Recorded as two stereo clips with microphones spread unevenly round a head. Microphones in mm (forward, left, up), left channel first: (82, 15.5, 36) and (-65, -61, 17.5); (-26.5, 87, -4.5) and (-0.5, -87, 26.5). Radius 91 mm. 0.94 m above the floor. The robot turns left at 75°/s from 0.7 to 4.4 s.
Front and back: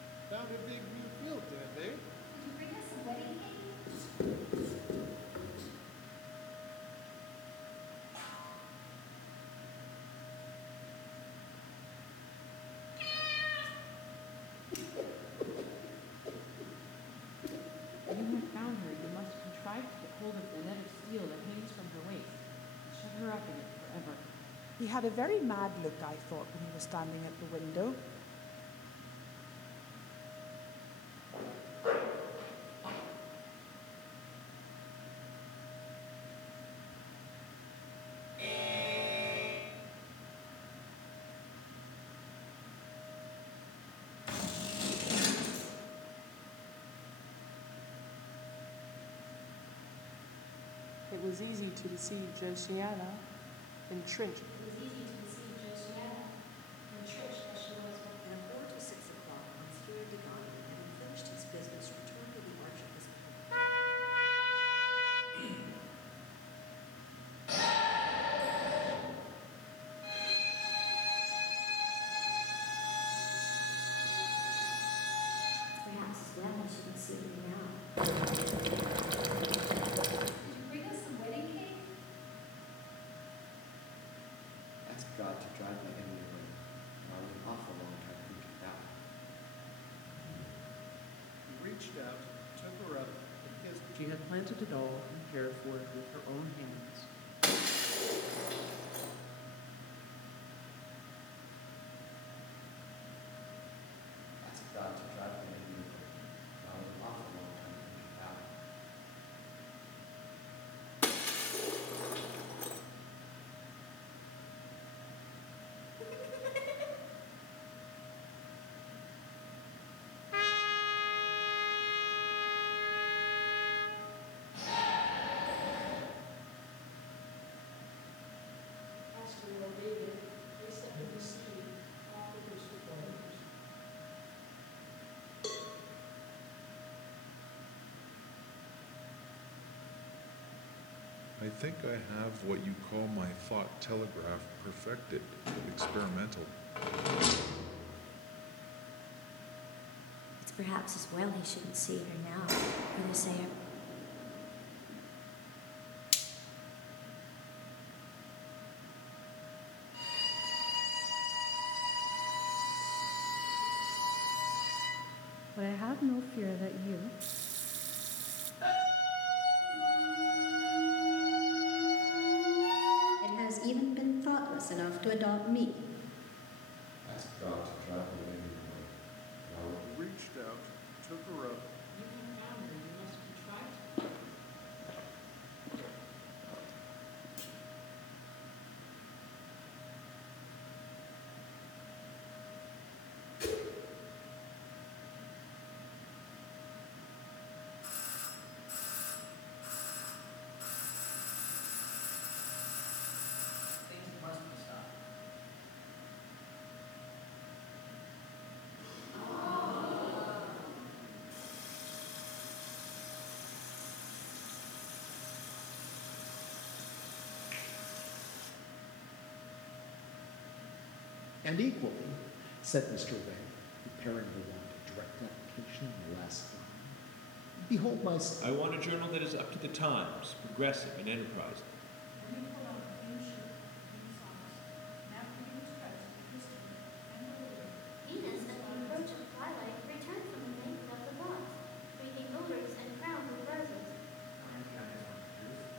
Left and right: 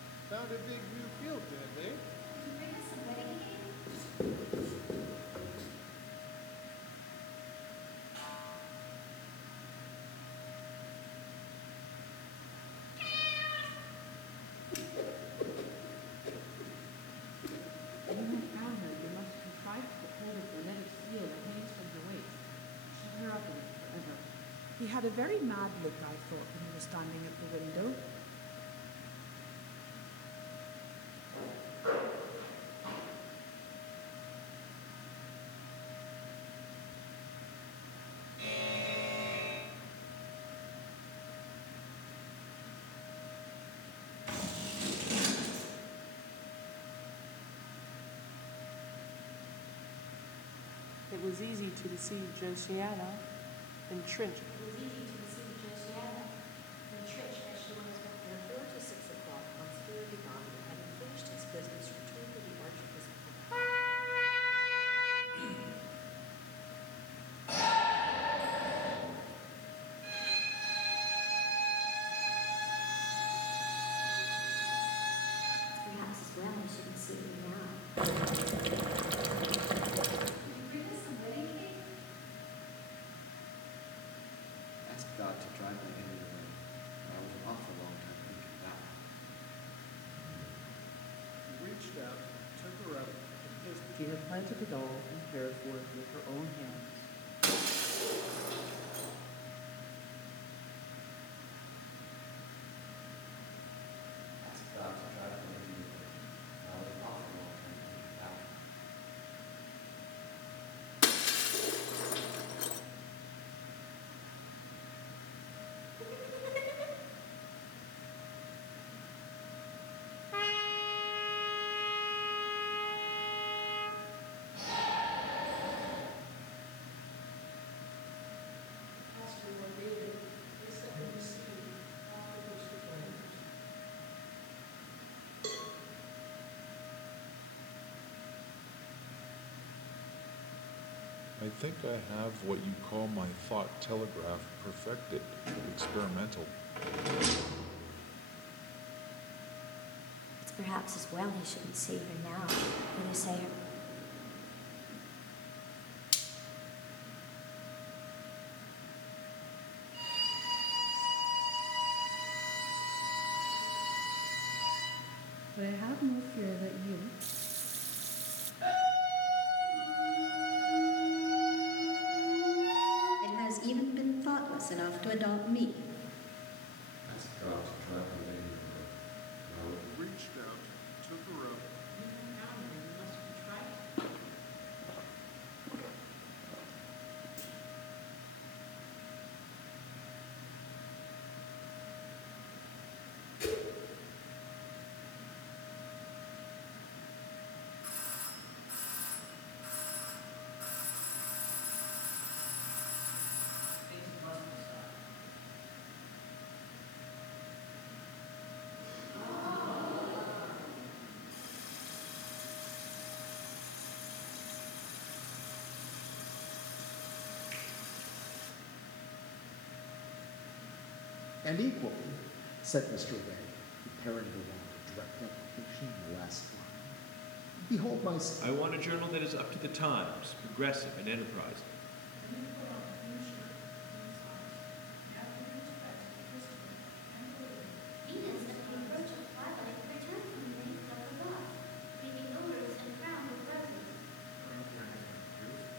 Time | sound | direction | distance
0.3 | a woman speaking | 150° right | 0.9 m
2.3 | a woman speaking | straight behind | 5.5 m
3.9 | writing | 50° left | 2.5 m
8.2 | a snare drum | 75° right | 4.5 m
13.0 | a cat meowing | 40° left | 2.5 m
14.7 | a whoosh | 80° left | 1.9 m
18.1 | a woman speaking | 50° right | 1.1 m
24.8 | a woman speaking | 45° right | 0.6 m
31.3 | a zipper | 70° right | 8 m
36.9 | ticking | 70° right | 1.3 m
38.4 | a buzzer | 70° right | 6 m
44.3 | scissors | 35° right | 4 m
51.1 | a woman speaking | 165° right | 0.5 m
54.5 | a woman speaking | 5° left | 6.5 m
58.2 | a woman speaking | straight ahead | 3 m
63.5 | a trumpet | 10° left | 1.3 m
65.3 | throat clearing | 80° right | 4 m
67.5 | a shout | 20° left | 6 m
70.0 | a violin | 85° right | 4.5 m
75.7 | a woman speaking | 55° left | 2.0 m
78.0 | boiling | 140° right | 0.9 m
80.4 | a woman speaking | 60° right | 6.5 m
84.9 | a man speaking | 70° left | 1.6 m
90.0 | a whoosh | 75° right | 7.5 m
91.5 | a man speaking | 25° right | 1.8 m
94.0 | a woman speaking | 25° left | 1.1 m
97.4 | breaking glass | 70° right | 3 m
104.4 | a man speaking | 35° right | 5.5 m
111.0 | breaking glass | 100° left | 0.7 m
116.0 | laughter | 20° right | 2.0 m
120.3 | a trumpet | 15° left | 0.8 m
124.5 | a shout | 30° right | 8 m
129.1 | a woman speaking | 90° right | 4 m
135.4 | a cowbell | 65° right | 3.5 m
141.4 | a man speaking | 145° right | 0.5 m
145.5 | a rattle | 30° right | 1.3 m
150.4 | a woman speaking | 15° left | 1.4 m
152.5 | a gunshot | 80° right | 1.4 m
156.1 | frying | 70° left | 0.9 m
159.9 | a violin | 40° right | 5 m
165.6 | a woman speaking | 85° right | 0.6 m
167.2 | a running tap | 140° right | 0.6 m
168.6 | a scream | 45° right | 4.5 m
173.2 | a woman speaking | 70° left | 1.8 m
177.1 | a man speaking | 85° right | 6 m
179.8 | a man speaking | 80° right | 1.0 m
181.9 | a woman speaking | 90° right | 3.5 m
184.0 | footsteps | 80° left | 1.4 m
187.4 | a clunk | 30° left | 1.9 m
193.4 | a whoosh | 60° left | 3 m
197.8 | a doorbell | 5° left | 2 m
203.9 | a man speaking | 40° right | 6 m
208.8 | a gasp | 20° right | 5.5 m
211.3 | a running tap | 60° left | 2.5 m
217.5 | a finger snap | 50° right | 5 m
221.4 | a man speaking | 50° left | 0.9 m
228.4 | a man speaking | 125° right | 1.1 m
232.2 | a woman speaking | 50° right | 6.5 m
238.0 | a woman speaking | 50° right | 4.5 m
244.4 | a man speaking | 60° right | 8 m